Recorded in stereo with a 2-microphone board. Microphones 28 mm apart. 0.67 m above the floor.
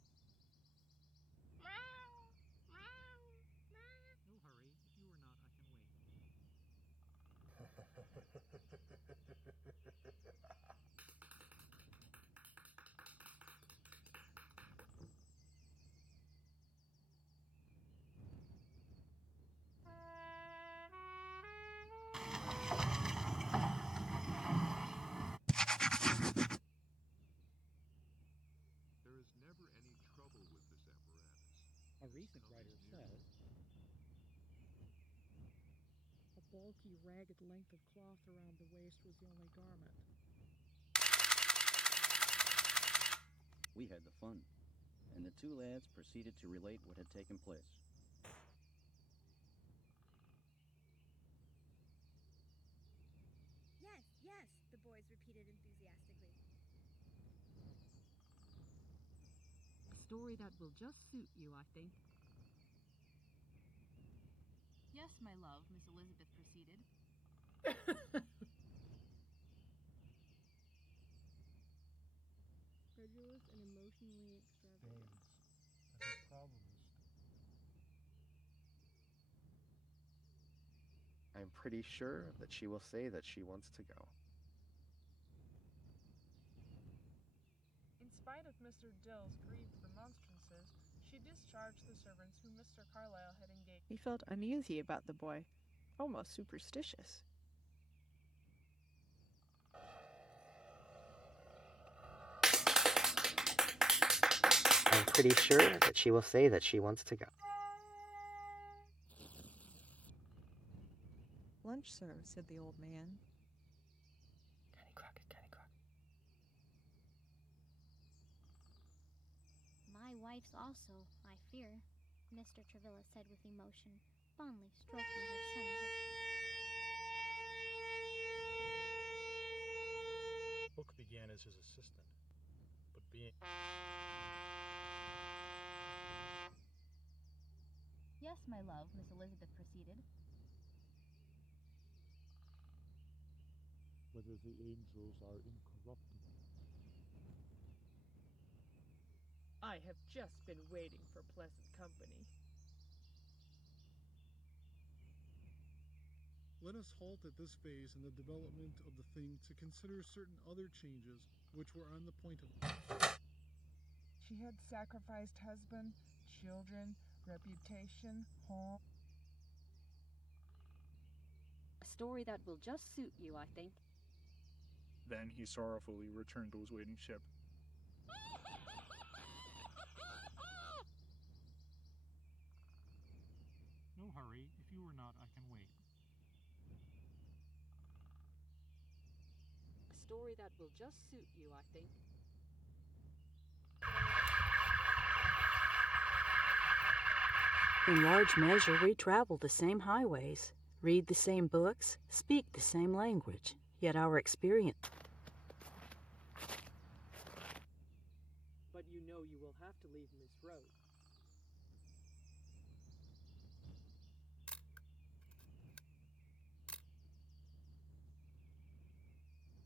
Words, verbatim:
No hurry. If you are not, I can wait. There is never any trouble with this apparatus. A recent writer says, a bulky, ragged length of cloth around the waist was the only garment. We had the fun, and the two lads proceeded to relate what had taken place. Yes, yes, the boys repeated enthusiastically. A story that will just suit you, I think. Yes, my love, Miss Elizabeth proceeded. Credulous and emotionally extravagant. Babes, I have problems. I'm pretty sure that she will say that she wants to go. In spite of Mister Dill's grieved remonstrances, she discharged the servants whom Mister Carlyle had engaged. He felt uneasy about the boy, almost superstitious. I'm pretty sure that she will say that she wants to go. Lunch, sir, said the old man. Canny Crockett, Canny Crockett. My wife's also, I fear, Mister Travilla said with emotion, fondly stroking her sunny hair. Book began as his assistant, but being... Yes, my love, Miss Elizabeth proceeded. Whether the angels are incorruptible. I have just been waiting for pleasant company. Let us halt at this phase in the development of the thing to consider certain other changes which were on the point of... She had sacrificed husband, children, reputation, home... A story that will just suit you, I think. Then he sorrowfully returned to his waiting ship. No hurry. If you are not, I can wait. A story that will just suit you, I think. In large measure, we travel the same highways, read the same books, speak the same language, yet our experience... But you know you will have to leave Miss Road.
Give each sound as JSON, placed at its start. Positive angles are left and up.
{"t": 1.6, "sound": "a cat meowing", "side_deg": 20}
{"t": 4.2, "sound": "a man speaking", "side_deg": 20}
{"t": 7.5, "sound": "laughter", "side_deg": -75}
{"t": 11.0, "sound": "a clap", "side_deg": -85}
{"t": 15.0, "sound": "knocking", "side_deg": 50}
{"t": 19.9, "sound": "a trumpet", "side_deg": -55}
{"t": 22.1, "sound": "a sliding door", "side_deg": -25}
{"t": 25.5, "sound": "writing", "side_deg": 30}
{"t": 29.0, "sound": "a man speaking", "side_deg": -55}
{"t": 32.0, "sound": "a man speaking", "side_deg": -10}
{"t": 36.4, "sound": "a woman speaking", "side_deg": 55}
{"t": 41.0, "sound": "a camera shutter", "side_deg": 40}
{"t": 43.8, "sound": "a man speaking", "side_deg": -40}
{"t": 48.2, "sound": "a gunshot", "side_deg": 40}
{"t": 53.8, "sound": "a woman speaking", "side_deg": 0}
{"t": 59.9, "sound": "a woman speaking", "side_deg": 80}
{"t": 64.9, "sound": "a woman speaking", "side_deg": -70}
{"t": 67.6, "sound": "a giggle", "side_deg": 70}
{"t": 73.0, "sound": "a woman speaking", "side_deg": 40}
{"t": 74.6, "sound": "a man speaking", "side_deg": -65}
{"t": 76.0, "sound": "a car horn", "side_deg": 35}
{"t": 81.3, "sound": "a man speaking", "side_deg": 10}
{"t": 88.0, "sound": "a woman speaking", "side_deg": -45}
{"t": 93.9, "sound": "a woman speaking", "side_deg": -20}
{"t": 99.7, "sound": "a zipper", "side_deg": -45}
{"t": 102.4, "sound": "a clap", "side_deg": -20}
{"t": 104.9, "sound": "a man speaking", "side_deg": -55}
{"t": 107.4, "sound": "a flute", "side_deg": -65}
{"t": 109.1, "sound": "tearing paper", "side_deg": 70}
{"t": 111.6, "sound": "a woman speaking", "side_deg": 20}
{"t": 114.7, "sound": "whispering", "side_deg": -65}
{"t": 119.9, "sound": "a woman speaking", "side_deg": 50}
{"t": 124.9, "sound": "a siren", "side_deg": 10}
{"t": 130.8, "sound": "a man speaking", "side_deg": 60}
{"t": 133.4, "sound": "a trumpet", "side_deg": -40}
{"t": 138.2, "sound": "a woman speaking", "side_deg": 55}
{"t": 144.1, "sound": "a man speaking", "side_deg": 0}
{"t": 149.6, "sound": "a woman speaking", "side_deg": -10}
{"t": 156.6, "sound": "a man speaking", "side_deg": 35}
{"t": 162.6, "sound": "a dog barking", "side_deg": -25}
{"t": 164.2, "sound": "a woman speaking", "side_deg": 45}
{"t": 171.8, "sound": "a woman speaking", "side_deg": 55}
{"t": 175.1, "sound": "a man speaking", "side_deg": 10}
{"t": 178.1, "sound": "laughter", "side_deg": 70}
{"t": 184.0, "sound": "a man speaking", "side_deg": -70}
{"t": 189.9, "sound": "a woman speaking", "side_deg": -40}
{"t": 193.8, "sound": "an alarm", "side_deg": -50}
{"t": 197.9, "sound": "a woman speaking", "side_deg": 55}
{"t": 204.8, "sound": "footsteps", "side_deg": 50}
{"t": 208.7, "sound": "a woman speaking", "side_deg": 15}
{"t": 214.5, "sound": "a camera shutter", "side_deg": 50}